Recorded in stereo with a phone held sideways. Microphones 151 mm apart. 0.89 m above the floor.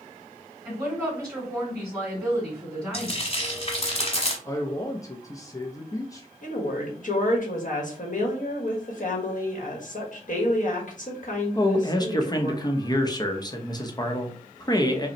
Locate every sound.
0.7 s a woman speaking: 15° right (ahead or behind), 2.5 m
2.9 s frying: 40° left (ahead or behind), 1.0 m
4.5 s a man speaking: 20° left (ahead or behind), 0.6 m
6.4 s a woman speaking: 60° left (ahead or behind), 1.3 m
11.6 s a man speaking: 25° left (ahead or behind), 0.7 m